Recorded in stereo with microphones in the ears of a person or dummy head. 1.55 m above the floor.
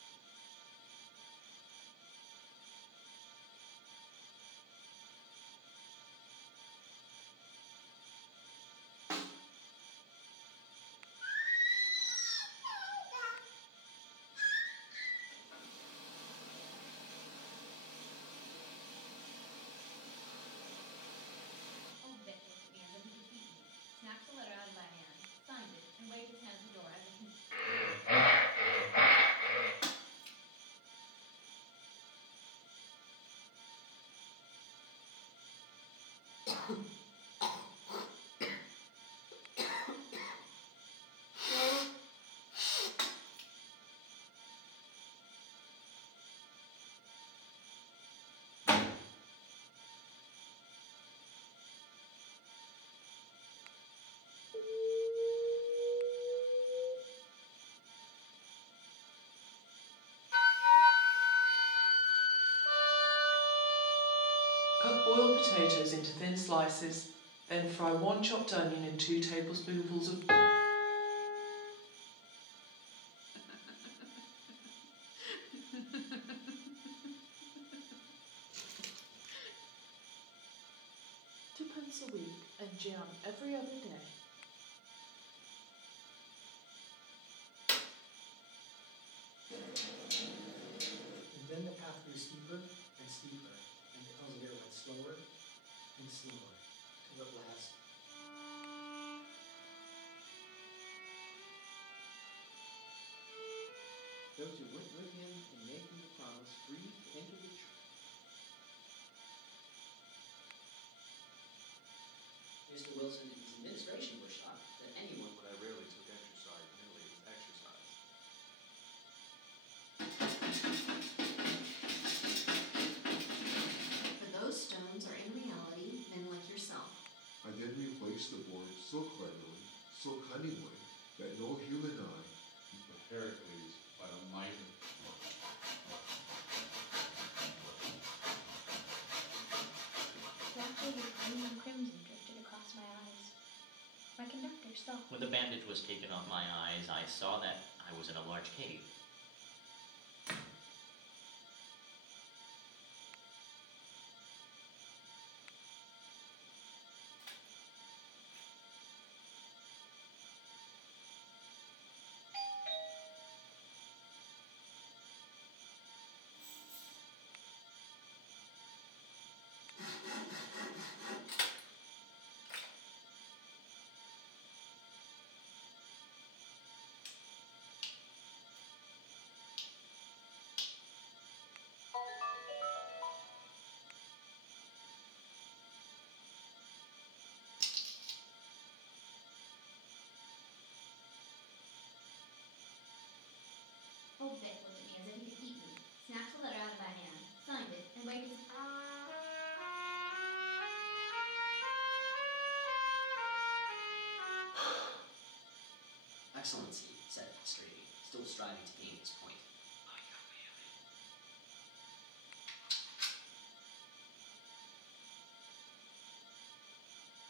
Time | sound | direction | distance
9.1 | a snare drum | 15° right (ahead or behind) | 0.9 m
11.2 | singing | 55° left (ahead or behind) | 0.9 m
15.3 | a hair dryer | 60° left (ahead or behind) | 1.2 m
22.0 | a woman speaking | 20° right (ahead or behind) | 2.0 m
27.5 | breathing | 40° left (ahead or behind) | 0.8 m
29.8 | breaking glass | 25° left (ahead or behind) | 2 m
36.5 | throat clearing | 55° left (ahead or behind) | 0.6 m
43.0 | breaking glass | 5° left (ahead or behind) | 2 m
48.7 | a door slam | 10° left (ahead or behind) | 0.6 m
54.5 | an alarm | 10° left (ahead or behind) | 2.5 m
60.3 | a flute | 50° left (ahead or behind) | 0.6 m
62.6 | a trumpet | 35° left (ahead or behind) | 1.9 m
64.8 | a woman speaking | centre (ahead or behind) | 1.1 m
70.3 | a piano | 5° left (ahead or behind) | 0.5 m
73.3 | laughter | 75° left (ahead or behind) | 0.6 m
78.5 | crumpling | 55° right (ahead or behind) | 0.5 m
81.5 | a woman speaking | 30° right (ahead or behind) | 0.7 m
87.7 | a clap | 10° left (ahead or behind) | 0.5 m
89.5 | knocking | 35° left (ahead or behind) | 0.9 m
91.3 | a man speaking | 70° left (ahead or behind) | 1.6 m
98.0 | a violin | centre (ahead or behind) | 2 m
104.4 | a man speaking | 25° left (ahead or behind) | 0.6 m
112.7 | a man speaking | 75° left (ahead or behind) | 1.8 m
115.4 | a man speaking | 20° right (ahead or behind) | 0.8 m
120.0 | dishes clattering | 50° left (ahead or behind) | 0.9 m
124.2 | a woman speaking | 50° left (ahead or behind) | 1.3 m
127.4 | a man speaking | 70° left (ahead or behind) | 1.3 m
132.9 | a man speaking | 20° left (ahead or behind) | 2.5 m
134.8 | sawing | 10° right (ahead or behind) | 1.5 m
140.5 | a woman speaking | 5° left (ahead or behind) | 0.6 m
145.1 | a man speaking | 35° right (ahead or behind) | 0.7 m
150.3 | a door slam | 5° right (ahead or behind) | 0.6 m
157.2 | crushing | 15° left (ahead or behind) | 2.5 m
162.3 | a doorbell | 20° right (ahead or behind) | 2 m
166.3 | keys jangling | 15° right (ahead or behind) | 1.3 m
169.8 | sawing | 80° left | 1.4 m
171.3 | crushing | 60° left (ahead or behind) | 1.1 m
177.1 | a finger snap | 80° left | 0.9 m
181.9 | a ringtone | 35° left (ahead or behind) | 0.7 m
187.6 | a crack | 30° right (ahead or behind) | 0.6 m
194.2 | a woman speaking | 50° left (ahead or behind) | 1.1 m
198.5 | a trumpet | 75° left (ahead or behind) | 1.1 m
204.5 | breathing | 55° left (ahead or behind) | 2 m
206.3 | a man speaking | 80° left | 1.7 m
209.9 | whispering | 5° left (ahead or behind) | 2 m
212.5 | a rattle | 50° left (ahead or behind) | 2 m